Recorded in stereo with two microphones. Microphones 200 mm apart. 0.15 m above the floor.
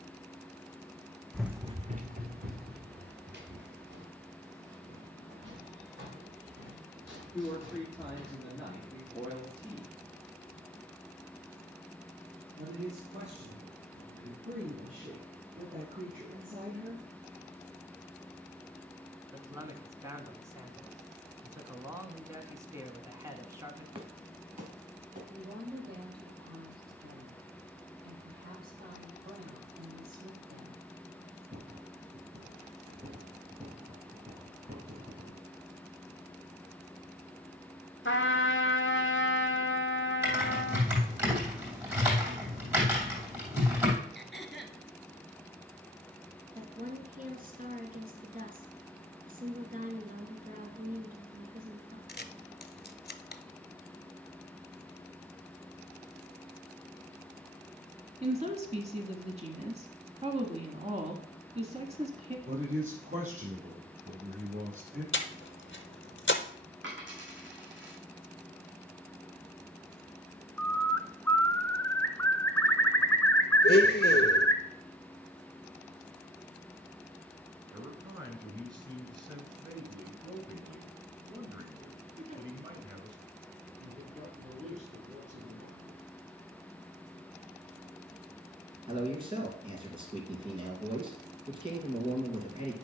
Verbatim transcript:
Two or three times in the night we boil tea. Monday's question. Bring the ship with that creature inside her. The plummet is bound on the sandals and took a long and dirty spear with a head of sharpened wood. We wandered down to the pond together, and perhaps got the burner in the smoke down. Like one pale star against the dusk, a single diamond on her brow gleamed from the bosom top. In some species of the genus, probably in all, the sex is pale. But it is questionable whether he lost it. There were times when he seemed to sense vaguely, gropingly, wonderingly, that he might have us. He had gotten the least of what's in the Hello yourself, answered a squeaky female voice, which came from a woman with a petticoat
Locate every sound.
1.3 s running footsteps: 10° left (ahead or behind), 0.5 m; by 8.3 s 65° right (ahead or behind), 8.5 m
7.3 s a man speaking: centre (ahead or behind), 1.8 m
12.6 s a man speaking: 65° right (ahead or behind), 3.5 m
14.4 s a woman speaking: 40° right (ahead or behind), 5.5 m
19.3 s a man speaking: 15° right (ahead or behind), 1.0 m
23.9 s footsteps: 25° right (ahead or behind), 1.4 m; by 25.2 s 45° right (ahead or behind), 3 m
25.3 s a woman speaking: 55° right (ahead or behind), 4.5 m
31.5 s a rattle: 25° right (ahead or behind), 1.7 m
38.0 s a trumpet: 75° left (ahead or behind), 1.1 m
40.2 s typing on a keyboard: 10° right (ahead or behind), 3 m
44.1 s throat clearing: centre (ahead or behind), 1.0 m
46.5 s a woman speaking: 45° right (ahead or behind), 1.8 m
52.1 s a camera shutter: 55° left (ahead or behind), 0.7 m
58.2 s a woman speaking: 35° right (ahead or behind), 1.2 m
62.5 s a man speaking: 40° right (ahead or behind), 5 m
65.1 s breathing: 75° left (ahead or behind), 0.9 m
66.8 s a dropped coin: 70° right (ahead or behind), 3.5 m
70.6 s a bird: 10° left (ahead or behind), 0.6 m
73.6 s a blender: 60° left (ahead or behind), 1.1 m
77.7 s a man speaking: 20° right (ahead or behind), 1.7 m
82.2 s a giggle: 35° right (ahead or behind), 1.3 m
83.8 s a man speaking: 40° right (ahead or behind), 4 m
88.9 s a man speaking: 25° right (ahead or behind), 2.5 m